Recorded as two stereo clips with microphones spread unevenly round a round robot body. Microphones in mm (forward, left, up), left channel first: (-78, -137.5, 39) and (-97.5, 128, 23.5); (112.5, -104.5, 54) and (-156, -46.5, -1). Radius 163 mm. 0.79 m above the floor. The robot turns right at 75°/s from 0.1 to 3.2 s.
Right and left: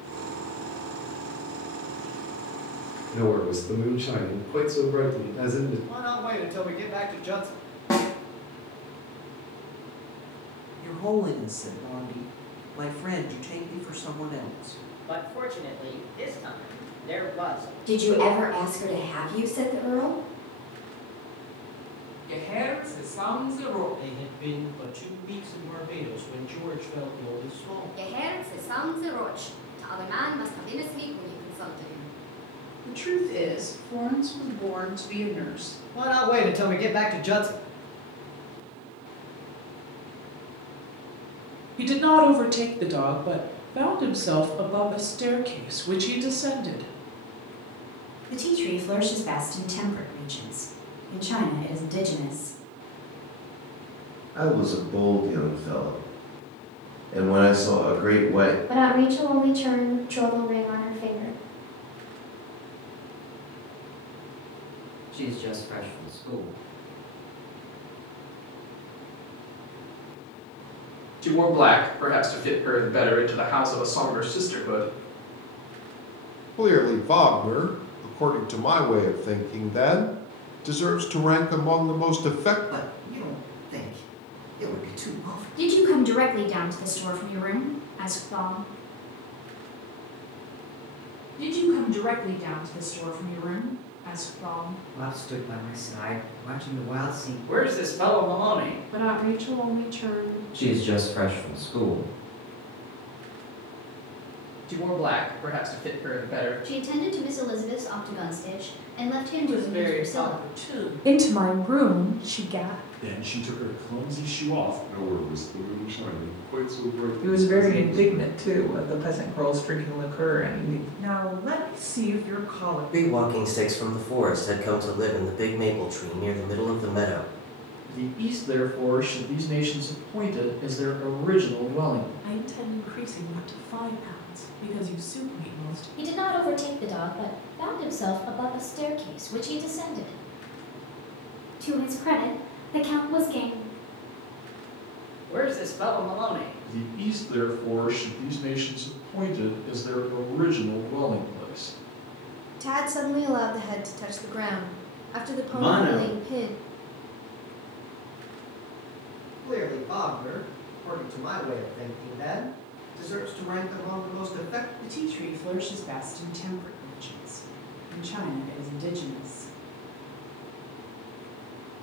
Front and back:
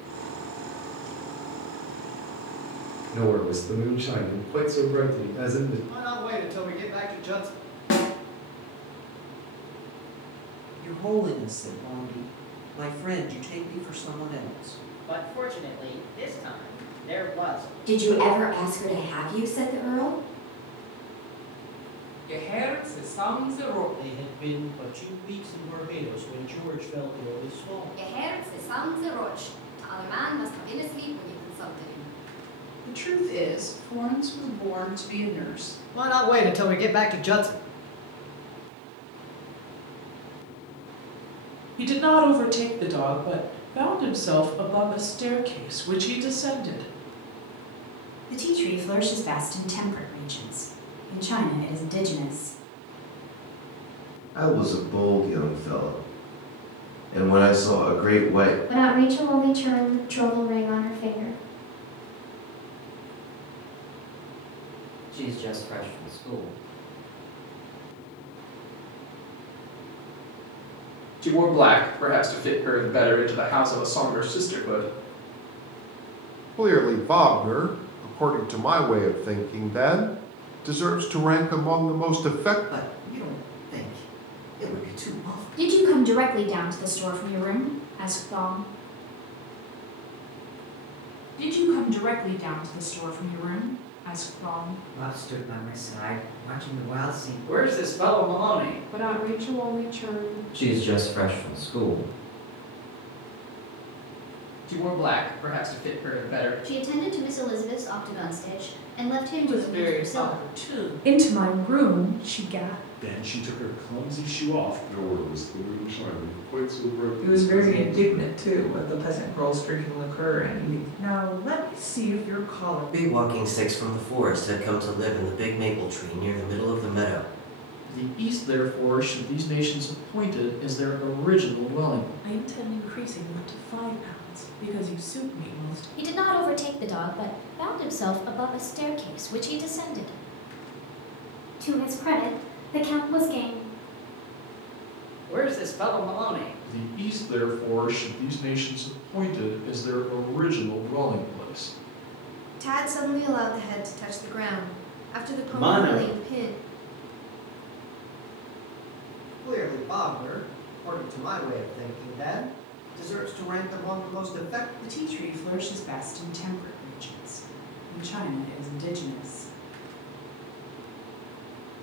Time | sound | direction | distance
3.1 | a man speaking | 150° right | 1.5 m
5.9 | a man speaking | 170° right | 1.3 m
7.9 | a snare drum | 15° right | 0.6 m
10.8 | a woman speaking | 165° right | 0.9 m
15.1 | a man speaking | 75° right | 1.7 m
17.9 | a woman speaking | 60° right | 1.7 m
22.3 | a woman speaking | 65° right | 1.7 m
24.0 | a man speaking | 130° right | 1.8 m
28.0 | a woman speaking | 140° left | 1.0 m
32.9 | a woman speaking | 10° right | 1.7 m
36.0 | a man speaking | 40° right | 0.6 m
41.8 | a woman speaking | 140° left | 0.9 m
48.3 | a woman speaking | 50° right | 1.3 m
54.4 | a man speaking | 20° left | 0.6 m
58.7 | a woman speaking | 20° left | 1.3 m
65.1 | a man speaking | 95° right | 1.6 m
71.2 | a man speaking | 90° right | 1.8 m
76.6 | a man speaking | 135° right | 0.5 m
82.7 | a man speaking | 115° left | 1.4 m
85.6 | a woman speaking | 125° right | 1.0 m
91.4 | a woman speaking | 5° right | 0.6 m
95.0 | a man speaking | straight behind | 1.4 m
97.5 | a man speaking | 105° left | 1.4 m
98.9 | a woman speaking | 95° left | 0.9 m
100.5 | a man speaking | 50° right | 1.2 m
104.7 | a man speaking | 10° left | 0.6 m
106.6 | a woman speaking | 60° right | 1.4 m
109.4 | a woman speaking | 20° left | 1.0 m
111.0 | a woman speaking | 160° left | 0.7 m
113.0 | a man speaking | 70° left | 1.4 m
114.9 | a man speaking | 50° left | 0.8 m
117.2 | a woman speaking | straight ahead | 1.4 m
121.0 | a woman speaking | 50° left | 0.7 m
122.9 | a man speaking | 165° right | 1.8 m
127.9 | a man speaking | 20° left | 0.7 m
132.2 | a woman speaking | 70° right | 0.8 m
136.0 | a woman speaking | 20° right | 0.6 m
141.6 | a woman speaking | 40° right | 1.5 m
145.3 | a man speaking | 115° right | 1.3 m
146.7 | a man speaking | 25° right | 1.0 m
152.6 | a woman speaking | 170° left | 0.8 m
155.5 | a man speaking | 120° right | 1.8 m
159.4 | a man speaking | 80° right | 1.3 m
164.8 | a woman speaking | 30° left | 0.7 m